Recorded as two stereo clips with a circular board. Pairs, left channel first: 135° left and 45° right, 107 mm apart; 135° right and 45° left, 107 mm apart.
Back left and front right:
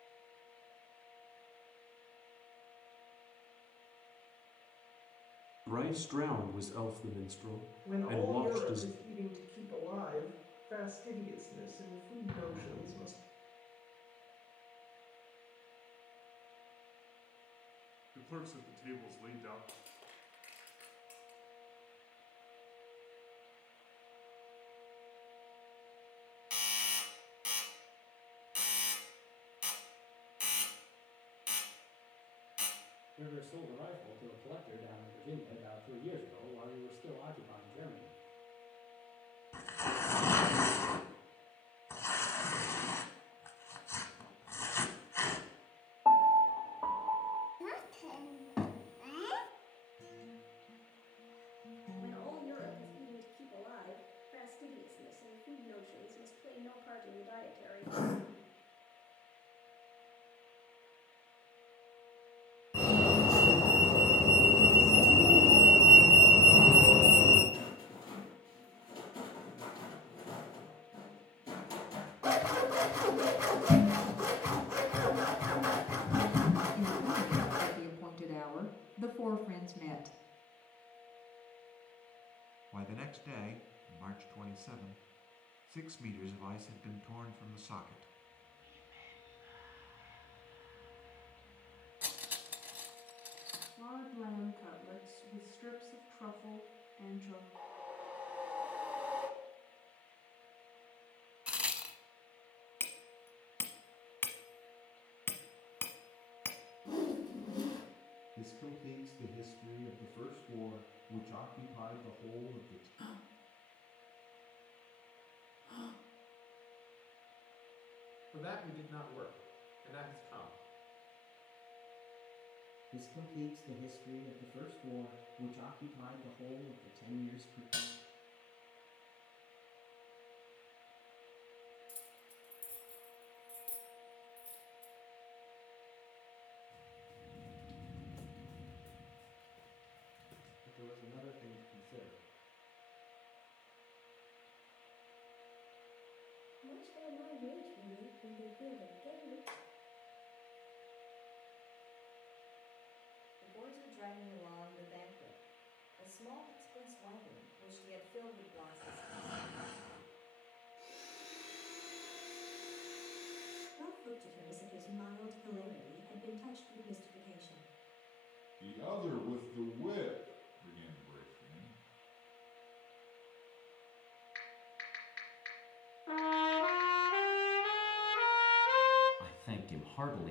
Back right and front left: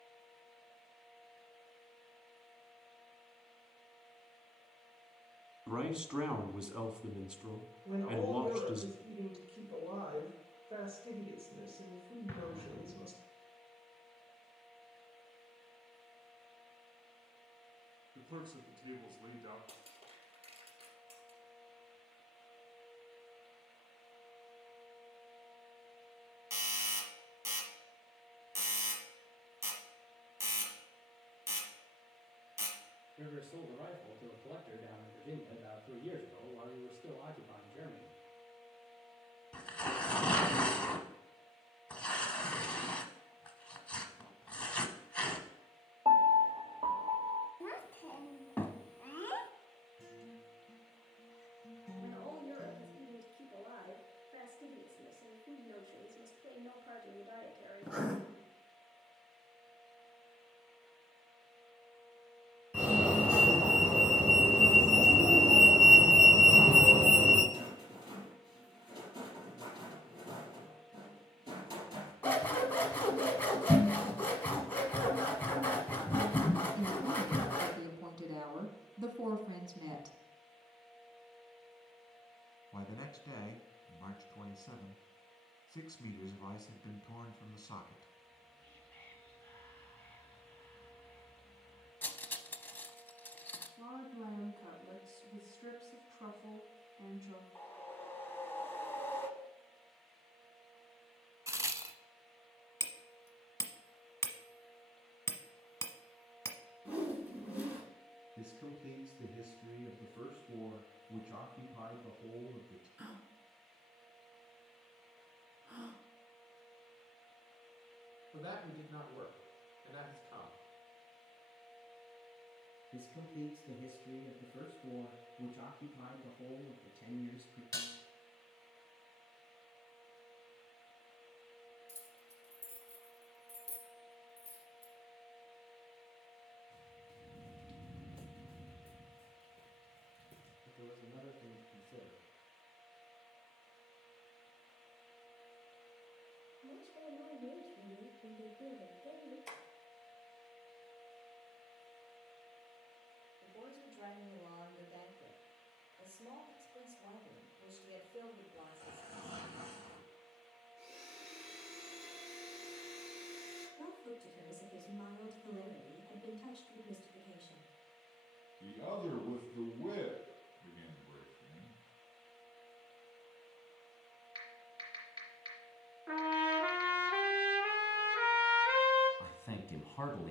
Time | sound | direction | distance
5.7 | a man speaking | 35° right | 1.2 m
7.8 | a woman speaking | 30° left | 2.5 m
12.3 | an explosion | 70° right | 1.1 m
18.1 | a man speaking | 35° left | 1.8 m
19.7 | crushing | 30° left | 2.5 m
26.5 | a doorbell | 25° left | 1.6 m
33.2 | a man speaking | 35° right | 4 m
39.5 | tearing paper | 160° left | 0.9 m
46.0 | a piano | 20° left | 0.8 m
47.6 | a child speaking | 145° right | 0.6 m
50.0 | a guitar | 140° left | 1.7 m
52.0 | a woman speaking | 85° left | 2.5 m
57.8 | writing | 125° left | 3 m
62.7 | a fire alarm | 110° left | 2.5 m
67.5 | a rattle | 85° left | 3 m
72.2 | scissors | 80° right | 1.4 m
76.8 | a woman speaking | 65° left | 1.4 m
82.7 | a man speaking | 110° right | 1.2 m
88.2 | whispering | 75° right | 1.6 m
92.0 | cutlery clinking | 90° right | 0.6 m
93.8 | a woman speaking | 65° left | 1.6 m
97.5 | a whoosh | 105° right | 0.7 m
101.5 | a crack | 25° left | 0.6 m
102.8 | hammering | 175° right | 1.1 m
106.8 | a whoosh | 115° left | 1.9 m
108.4 | a man speaking | 125° left | 2 m
113.0 | a gasp | 115° left | 1.1 m
118.3 | a man speaking | 70° left | 2.5 m
122.9 | a man speaking | 65° right | 3.5 m
127.7 | dishes clattering | 80° right | 1.4 m
131.9 | keys jangling | 100° left | 3.5 m
136.7 | footsteps | 90° left | 2.5 m
140.7 | a man speaking | 70° left | 1.7 m
146.6 | a woman speaking | 90° left | 3.5 m
149.5 | tapping | 50° right | 1.7 m
153.4 | a woman speaking | 65° left | 3 m
158.5 | tearing paper | 60° left | 3 m
160.8 | a blender | 125° left | 3.5 m
163.8 | a woman speaking | 55° right | 1.7 m
168.6 | a man speaking | 60° right | 3.5 m
174.3 | typing on a keyboard | 65° left | 3 m
176.1 | a trumpet | 120° left | 1.0 m
179.2 | a man speaking | 165° right | 1.2 m